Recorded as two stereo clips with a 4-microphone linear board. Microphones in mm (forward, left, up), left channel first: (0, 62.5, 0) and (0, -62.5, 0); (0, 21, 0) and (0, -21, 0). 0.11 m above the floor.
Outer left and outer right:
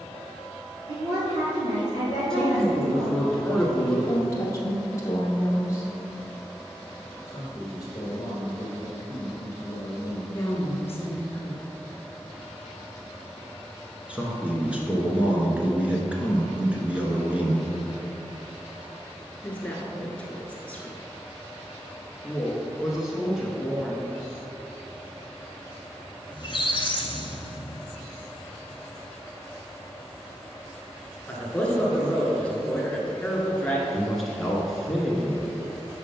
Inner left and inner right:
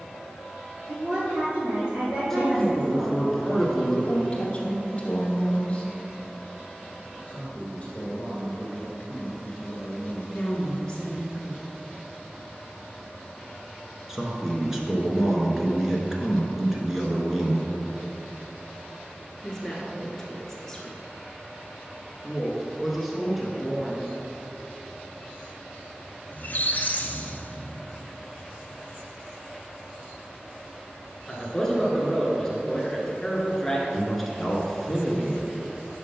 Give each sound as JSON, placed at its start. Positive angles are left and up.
{"t": 0.9, "sound": "a woman speaking", "side_deg": -50, "distance_m": 2.5}
{"t": 2.3, "sound": "a man speaking", "side_deg": 5, "distance_m": 1.3}
{"t": 4.1, "sound": "a woman speaking", "side_deg": 30, "distance_m": 1.2}
{"t": 7.3, "sound": "a man speaking", "side_deg": 30, "distance_m": 1.5}
{"t": 10.3, "sound": "a woman speaking", "side_deg": 20, "distance_m": 1.1}
{"t": 14.1, "sound": "a man speaking", "side_deg": -10, "distance_m": 1.1}
{"t": 19.4, "sound": "a woman speaking", "side_deg": 10, "distance_m": 1.4}
{"t": 22.2, "sound": "a woman speaking", "side_deg": -5, "distance_m": 1.1}
{"t": 26.3, "sound": "a squeak", "side_deg": 45, "distance_m": 0.7}
{"t": 31.3, "sound": "a man speaking", "side_deg": 10, "distance_m": 1.5}
{"t": 33.9, "sound": "a man speaking", "side_deg": 0, "distance_m": 1.3}